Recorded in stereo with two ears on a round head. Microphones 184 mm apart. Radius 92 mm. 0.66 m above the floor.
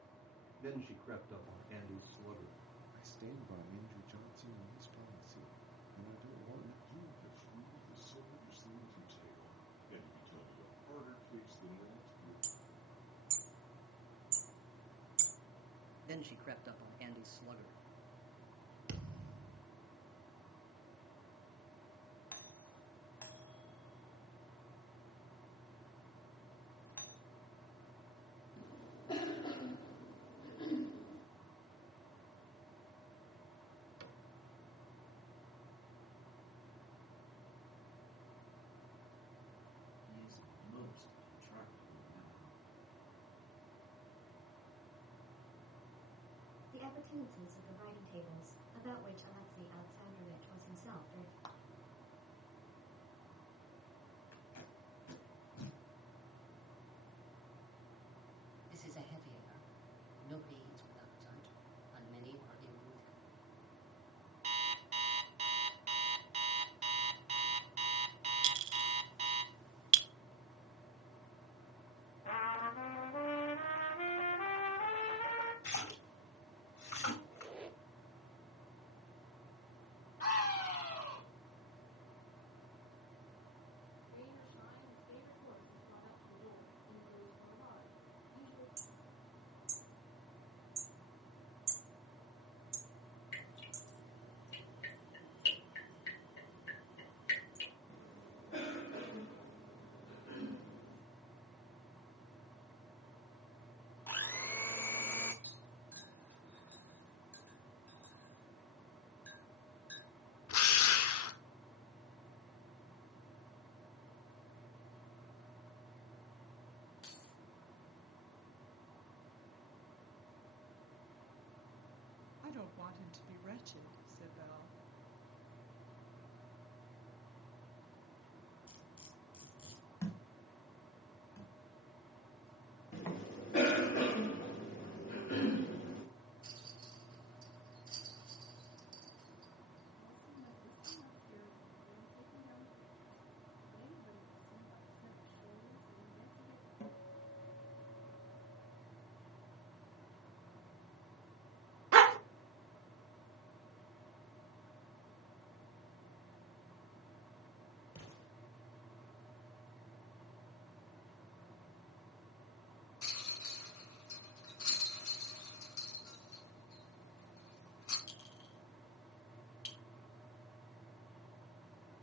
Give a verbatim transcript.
Then she crept up on Andy's shoulder. I stand by Andrew Johnson and his policy, and I don't want to do this. We need to settle this thing from tail. And you tell me a harder case than that. Then she crept up on Andy's slugger. The appurtenances of the writing tables, about which Alexei Alexandrovich was himself very... This is a heavy air. Nobody eats without sight, and many are ill with. I don't want him to be wretched, said Val.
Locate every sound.
0.6 s a man speaking: 10° right (ahead or behind), 1.6 m
2.9 s a man speaking: 45° right (ahead or behind), 0.8 m
6.8 s a man speaking: 30° left (ahead or behind), 4.5 m
12.4 s hammering: 75° right (ahead or behind), 1.3 m
16.1 s a man speaking: 40° right (ahead or behind), 0.8 m
18.9 s a thud: 45° right (ahead or behind), 1.2 m
22.3 s a doorbell: 10° left (ahead or behind), 1.2 m
28.6 s a cough: 20° left (ahead or behind), 0.9 m
34.0 s a cupboard door: 65° right (ahead or behind), 1.3 m
40.1 s a man speaking: 45° left (ahead or behind), 5.5 m
46.7 s a woman speaking: 5° right (ahead or behind), 3 m
51.5 s a clap: 20° left (ahead or behind), 1.2 m
54.3 s tape being pulled: 80° left, 1.9 m
58.7 s a man speaking: centre (ahead or behind), 3 m
64.4 s an alarm clock: 30° right (ahead or behind), 0.9 m
68.4 s a clink: 55° right (ahead or behind), 0.6 m
72.2 s a trumpet: 30° left (ahead or behind), 1.2 m
75.6 s a splash: 50° left (ahead or behind), 3.5 m
77.2 s a squeak: 5° right (ahead or behind), 0.5 m
80.2 s a scream: 45° left (ahead or behind), 3.5 m
84.1 s a woman speaking: 70° left (ahead or behind), 2 m
88.8 s hammering: 15° right (ahead or behind), 1.5 m
93.3 s dripping: 55° left (ahead or behind), 4 m
97.9 s a cough: 40° left (ahead or behind), 4 m
104.1 s a blender: 10° left (ahead or behind), 0.9 m
105.4 s tapping: 10° left (ahead or behind), 5 m
110.5 s a drill: 75° left (ahead or behind), 0.6 m
117.0 s keys jangling: 60° left (ahead or behind), 3 m
122.4 s a woman speaking: 45° right (ahead or behind), 0.7 m
128.7 s cutlery clinking: 25° left (ahead or behind), 3 m
130.0 s a thud: 10° left (ahead or behind), 1.6 m
132.9 s a cough: 35° left (ahead or behind), 2.5 m
136.4 s a rattle: 20° right (ahead or behind), 1.3 m
140.0 s a woman speaking: 25° left (ahead or behind), 5 m
146.8 s a guitar: 35° left (ahead or behind), 1.6 m
151.9 s a dog barking: 65° right (ahead or behind), 0.7 m
157.9 s an explosion: 25° left (ahead or behind), 2.5 m
163.0 s a rattle: 70° left (ahead or behind), 3 m
168.1 s a clink: 50° left (ahead or behind), 1.4 m